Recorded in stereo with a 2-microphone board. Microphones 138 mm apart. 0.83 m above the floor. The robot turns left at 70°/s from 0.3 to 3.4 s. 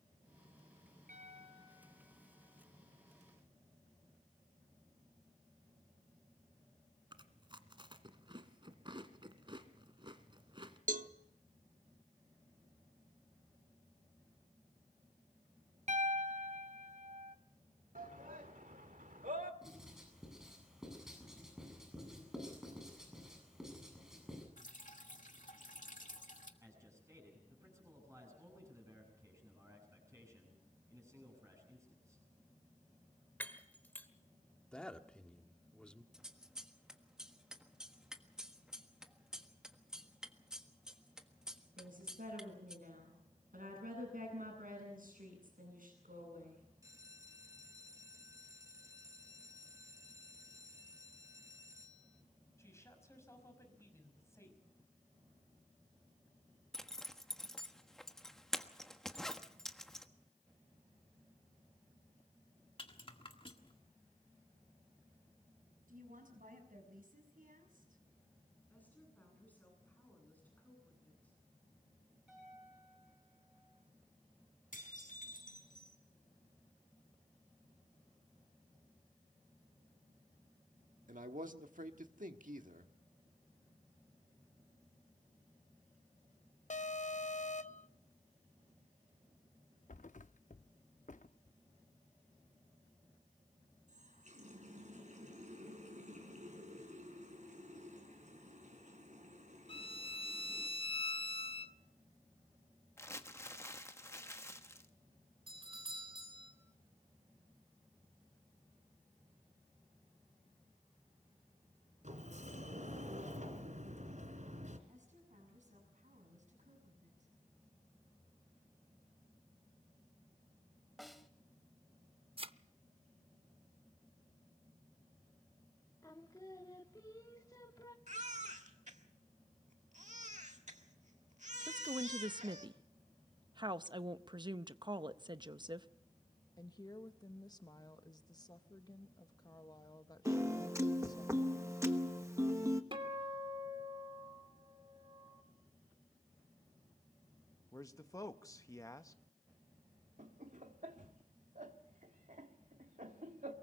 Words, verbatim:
That opinion was... Things is better with me now, but I'd rather beg my bread in the streets than you should go away. She shuts herself up at meetings with Satan. Do you want to buy up their leases, he asked. Esther found herself powerless to cope with this. And I wasn't afraid to think either. I'm gonna be surprised. Let's go into the smithy. House I won't presume to call it, said Joseph. And here within the smile is the suffragan of Carlisle that Where's the folks? He asked.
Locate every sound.
1.1 s a piano: 105° right, 4 m; by 2.6 s 150° left, 4 m
7.1 s chewing: 35° right (ahead or behind), 1.4 m
10.9 s a cowbell: 75° right (ahead or behind), 0.9 m
15.9 s a piano: 60° right (ahead or behind), 0.7 m
17.9 s a shout: 75° right (ahead or behind), 2 m
19.6 s writing: 5° right (ahead or behind), 7.5 m
24.6 s dripping: 70° left (ahead or behind), 2 m
26.6 s a man speaking: 20° right (ahead or behind), 7 m
33.4 s breaking glass: 15° left (ahead or behind), 1.7 m
34.7 s a man speaking: 5° left (ahead or behind), 1.5 m
36.1 s scissors: 5° right (ahead or behind), 1.6 m
41.8 s a woman speaking: 85° right, 9.5 m
46.8 s a bell: 25° right (ahead or behind), 1.1 m
52.6 s a woman speaking: 20° left (ahead or behind), 5.5 m
56.7 s a zipper: 5° left (ahead or behind), 1.3 m
62.8 s a rattle: 40° left (ahead or behind), 1.7 m
65.9 s a woman speaking: 85° right, 5.5 m
68.7 s a woman speaking: 10° left (ahead or behind), 9.5 m
72.3 s a piano: 5° right (ahead or behind), 7.5 m
74.7 s dishes clattering: 75° left (ahead or behind), 5 m
81.1 s a man speaking: 70° right (ahead or behind), 1.4 m
86.7 s an alarm: 60° left (ahead or behind), 0.6 m
89.9 s a thud: 65° left (ahead or behind), 0.5 m
93.9 s a running tap: 65° right (ahead or behind), 5 m
99.7 s a violin: 40° left (ahead or behind), 0.6 m
103.0 s crumpling: 20° left (ahead or behind), 1.1 m
105.5 s a doorbell: 40° right (ahead or behind), 4 m
112.0 s a sliding door: 60° right (ahead or behind), 2 m
114.9 s a woman speaking: 65° right (ahead or behind), 7.5 m
121.0 s a snare drum: centre (ahead or behind), 1.5 m
122.4 s a thud: 45° right (ahead or behind), 0.6 m
126.0 s singing: 25° left (ahead or behind), 1.2 m
128.1 s a baby crying: 60° right (ahead or behind), 1.6 m
131.7 s a woman speaking: 35° right (ahead or behind), 0.6 m
136.6 s a woman speaking: 30° left (ahead or behind), 1.0 m
140.2 s a piano: 20° right (ahead or behind), 1.1 m
142.9 s a guitar: 40° right (ahead or behind), 2.5 m
147.7 s a man speaking: 25° left (ahead or behind), 1.0 m
150.2 s laughter: 65° right (ahead or behind), 2.0 m